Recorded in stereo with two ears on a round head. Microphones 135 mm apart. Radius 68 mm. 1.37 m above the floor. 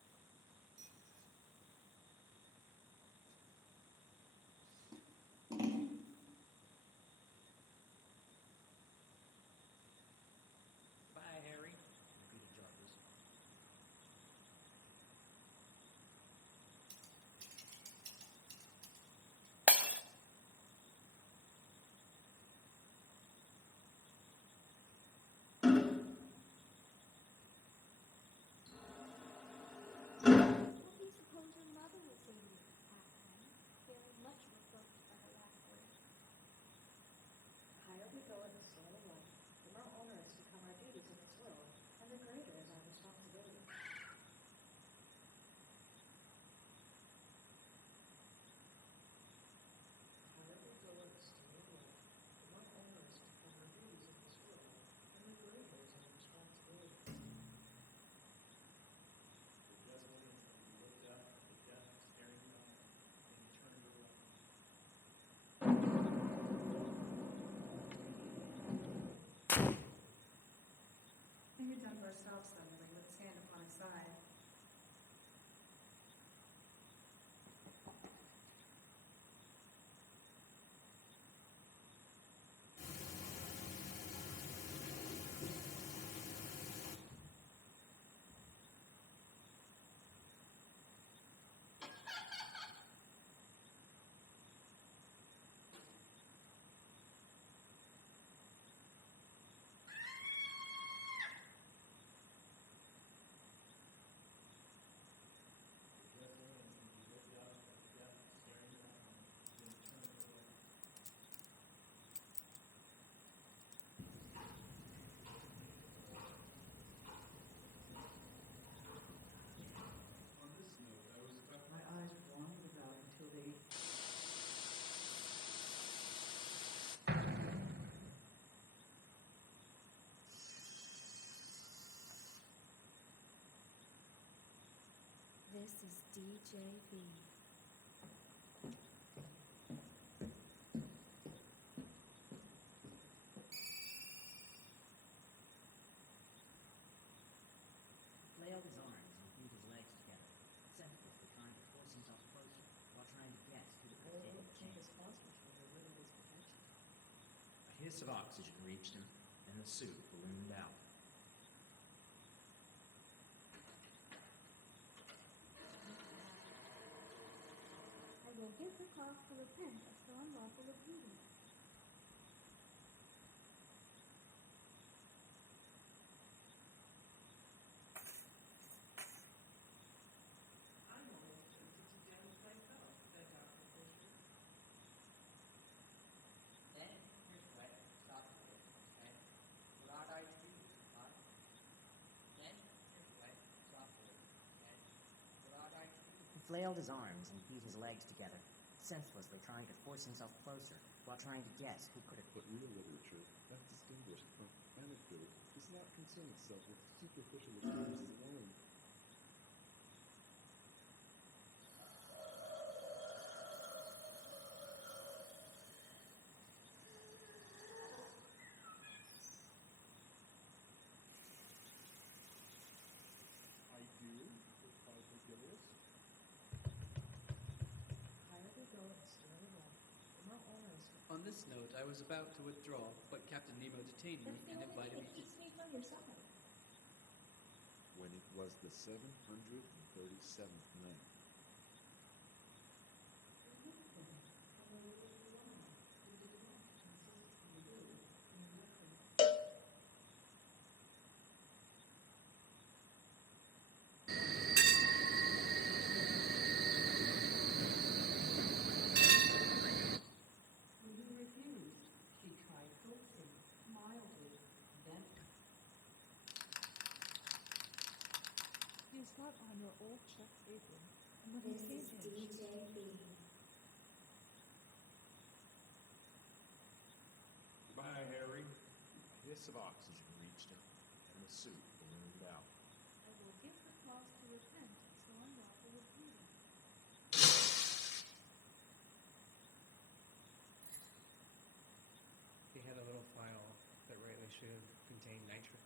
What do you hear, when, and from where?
0.8 s a squeak: 55° right (ahead or behind), 1.2 m
4.9 s scissors: 25° right (ahead or behind), 1.6 m
11.1 s a man speaking: 55° left (ahead or behind), 1.7 m
16.9 s scissors: 75° right (ahead or behind), 3.5 m
19.7 s breaking glass: 10° right (ahead or behind), 0.7 m
25.6 s hammering: 5° left (ahead or behind), 0.6 m
30.8 s a woman speaking: 25° left (ahead or behind), 1.1 m
37.8 s a woman speaking: 10° right (ahead or behind), 3.5 m
43.7 s a bird: centre (ahead or behind), 1.3 m
50.2 s a woman speaking: 40° right (ahead or behind), 6.5 m
57.1 s a thud: 60° right (ahead or behind), 2.5 m
59.7 s a man speaking: 80° right, 4.5 m
65.6 s a door slam: 10° right (ahead or behind), 1.6 m
69.5 s a gunshot: 10° left (ahead or behind), 0.5 m
71.6 s a woman speaking: 70° right (ahead or behind), 3 m
77.5 s running footsteps: 45° right (ahead or behind), 3.5 m
82.8 s ticking: 55° left (ahead or behind), 4 m
87.1 s breathing: 15° left (ahead or behind), 1.2 m
91.8 s laughter: 5° right (ahead or behind), 3 m
95.7 s a snare drum: 40° right (ahead or behind), 4 m
99.9 s a scream: 30° right (ahead or behind), 5.5 m
106.0 s a man speaking: 45° right (ahead or behind), 9 m
109.5 s a clink: 5° left (ahead or behind), 0.6 m
114.0 s ticking: 45° right (ahead or behind), 7 m
120.4 s a man speaking: 65° right (ahead or behind), 7.5 m
121.7 s a woman speaking: 65° right (ahead or behind), 4.5 m
123.7 s a hiss: 30° left (ahead or behind), 0.7 m
127.1 s an explosion: 70° right (ahead or behind), 0.8 m
130.3 s a camera shutter: 25° right (ahead or behind), 1.3 m
135.5 s a woman speaking: 70° left (ahead or behind), 1.1 m
138.0 s footsteps: 10° left (ahead or behind), 2.5 m; by 143.4 s 30° right (ahead or behind), 3.5 m
143.5 s a ringtone: 40° right (ahead or behind), 3 m
146.4 s tearing paper: 25° right (ahead or behind), 4 m
148.2 s a man speaking: 80° left, 1.7 m
153.9 s a woman speaking: 50° right (ahead or behind), 1.9 m
157.7 s a man speaking: 80° left, 1.7 m
163.5 s a squeak: 20° right (ahead or behind), 7 m
168.2 s a woman speaking: 35° right (ahead or behind), 1.0 m
171.7 s footsteps: 25° right (ahead or behind), 1.4 m; by 173.4 s 65° right (ahead or behind), 3.5 m
177.9 s keys jangling: 15° right (ahead or behind), 0.6 m
180.9 s a woman speaking: 60° right (ahead or behind), 4.5 m
186.7 s a man speaking: 35° right (ahead or behind), 9 m
192.4 s a man speaking: 40° right (ahead or behind), 3 m
196.3 s a man speaking: 20° right (ahead or behind), 1.0 m
202.3 s a man speaking: 45° right (ahead or behind), 1.2 m
207.6 s hammering: 50° right (ahead or behind), 6 m
211.6 s a hiss: 60° right (ahead or behind), 7 m
218.2 s a bird: 25° right (ahead or behind), 9 m
221.1 s a hiss: 50° right (ahead or behind), 9.5 m
223.7 s a man speaking: 15° left (ahead or behind), 1.5 m
226.5 s tapping: 10° right (ahead or behind), 1.6 m
228.2 s a woman speaking: 25° right (ahead or behind), 1.5 m
231.1 s a man speaking: 65° left (ahead or behind), 1.4 m
234.2 s a woman speaking: 40° right (ahead or behind), 2.5 m
237.9 s a man speaking: 50° left (ahead or behind), 0.8 m
243.4 s a woman speaking: 80° right, 4.5 m
249.2 s a cowbell: 35° left (ahead or behind), 0.6 m
254.1 s a bell: 70° right (ahead or behind), 0.5 m
260.8 s a woman speaking: 40° right (ahead or behind), 8 m
265.1 s ticking: 60° left (ahead or behind), 0.8 m
268.9 s a woman speaking: 40° left (ahead or behind), 0.5 m
271.4 s a woman speaking: 45° right (ahead or behind), 5.5 m
277.7 s a man speaking: 85° left, 2.5 m
279.1 s a man speaking: 25° left (ahead or behind), 1.3 m
283.0 s a woman speaking: 50° right (ahead or behind), 1.4 m
287.1 s breaking glass: 80° left, 3 m
290.6 s a bicycle bell: 55° right (ahead or behind), 8 m
292.5 s a man speaking: 55° right (ahead or behind), 1.0 m